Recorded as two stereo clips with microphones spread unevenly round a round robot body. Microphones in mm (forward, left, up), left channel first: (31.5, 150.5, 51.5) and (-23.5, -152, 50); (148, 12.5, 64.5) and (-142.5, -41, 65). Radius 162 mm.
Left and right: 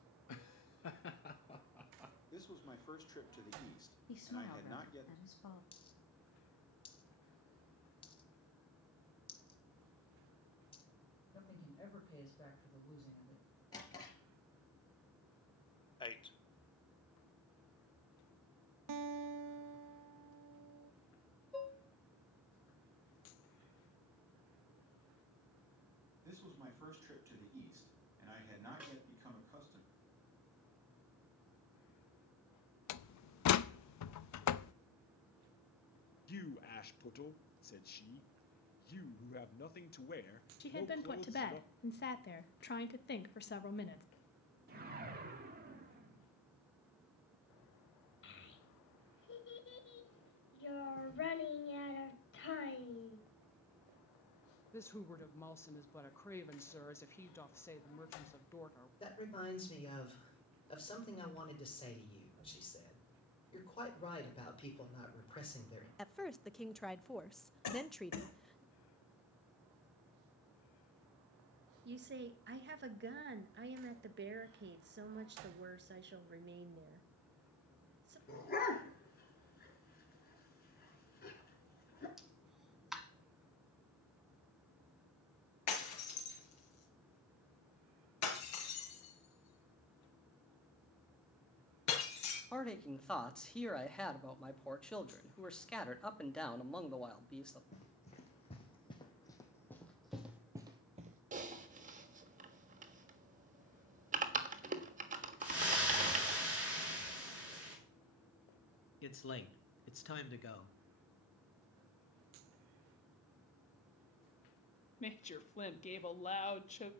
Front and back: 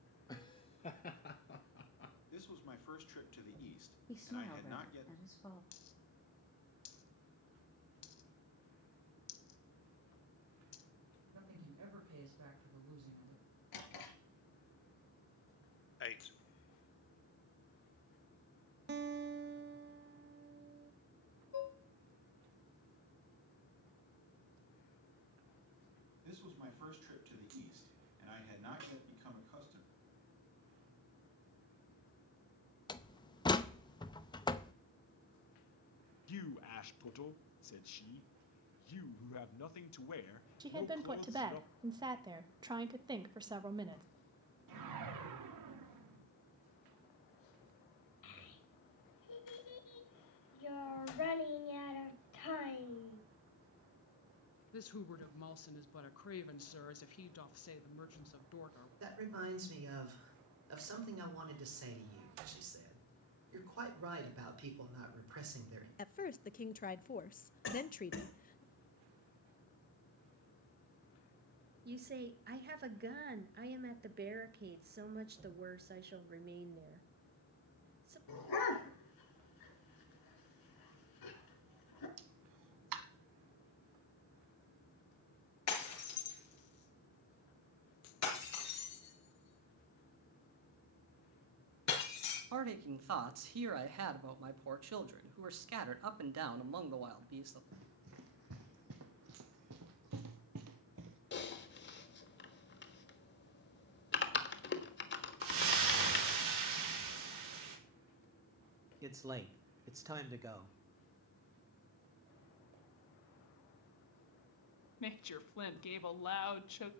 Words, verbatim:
This was my first trip to the East, he and I had not yet... That is false. Nothing can ever pay us back for the losing of it. Eight. This was my first trip to the East, and I had not yet become accustomed. You, Ashputtel, said she, you who have nothing to wear. She had no been put to bed and sat there, trying to think for several minutes. You're running out of time. This Hubert of Malsen is but a craven, sir, as if he doth say the merchants of Dorter. That reminds me of, of something I wanted to say to you, she said. You're quite right about people not repressing their... At first, the king tried force, then treaty. You say, I have a gun. I am at the barricade. So much the worse. I shall remain there. So Heart-aching thoughts here I had about my poor children, who were scattered up and down among the wild beasts. It's late. It's time to go. Major Flint gave a loud, choked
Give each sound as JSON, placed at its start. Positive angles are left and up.
{"t": 0.3, "sound": "laughter", "azimuth_deg": 85, "distance_m": 1.2}
{"t": 2.3, "sound": "a man speaking", "azimuth_deg": 5, "distance_m": 1.8}
{"t": 4.1, "sound": "a woman speaking", "azimuth_deg": 90, "distance_m": 1.3}
{"t": 5.7, "sound": "a dropped coin", "azimuth_deg": 10, "distance_m": 1.2}
{"t": 11.3, "sound": "a woman speaking", "azimuth_deg": 155, "distance_m": 5.0}
{"t": 13.7, "sound": "a drawer", "azimuth_deg": 0, "distance_m": 3.5}
{"t": 16.0, "sound": "a man speaking", "azimuth_deg": 15, "distance_m": 1.0}
{"t": 18.9, "sound": "a guitar", "azimuth_deg": -115, "distance_m": 0.9}
{"t": 21.5, "sound": "dishes clattering", "azimuth_deg": -10, "distance_m": 2.0}
{"t": 26.2, "sound": "a man speaking", "azimuth_deg": 180, "distance_m": 6.5}
{"t": 28.8, "sound": "a snare drum", "azimuth_deg": 175, "distance_m": 8.0}
{"t": 32.9, "sound": "a door slam", "azimuth_deg": 85, "distance_m": 0.6}
{"t": 36.3, "sound": "a man speaking", "azimuth_deg": 25, "distance_m": 1.0}
{"t": 40.6, "sound": "a woman speaking", "azimuth_deg": 120, "distance_m": 1.3}
{"t": 44.7, "sound": "a whoosh", "azimuth_deg": -160, "distance_m": 1.7}
{"t": 48.2, "sound": "a child speaking", "azimuth_deg": 30, "distance_m": 2.5}
{"t": 54.7, "sound": "a woman speaking", "azimuth_deg": 0, "distance_m": 1.2}
{"t": 59.0, "sound": "a man speaking", "azimuth_deg": 150, "distance_m": 4.5}
{"t": 66.0, "sound": "a woman speaking", "azimuth_deg": -10, "distance_m": 0.5}
{"t": 67.6, "sound": "a cough", "azimuth_deg": 60, "distance_m": 3.0}
{"t": 71.8, "sound": "a woman speaking", "azimuth_deg": -135, "distance_m": 1.2}
{"t": 78.3, "sound": "a dog barking", "azimuth_deg": 20, "distance_m": 4.0}
{"t": 82.2, "sound": "a pop", "azimuth_deg": 170, "distance_m": 1.5}
{"t": 85.7, "sound": "breaking glass", "azimuth_deg": 45, "distance_m": 4.5}
{"t": 92.5, "sound": "a man speaking", "azimuth_deg": 165, "distance_m": 1.5}
{"t": 97.7, "sound": "running footsteps", "azimuth_deg": 145, "distance_m": 2.5}
{"t": 101.3, "sound": "typing on a keyboard", "azimuth_deg": -40, "distance_m": 1.5}
{"t": 105.4, "sound": "a splash", "azimuth_deg": 175, "distance_m": 6.0}
{"t": 109.0, "sound": "a man speaking", "azimuth_deg": 115, "distance_m": 1.1}
{"t": 115.0, "sound": "a woman speaking", "azimuth_deg": 15, "distance_m": 1.2}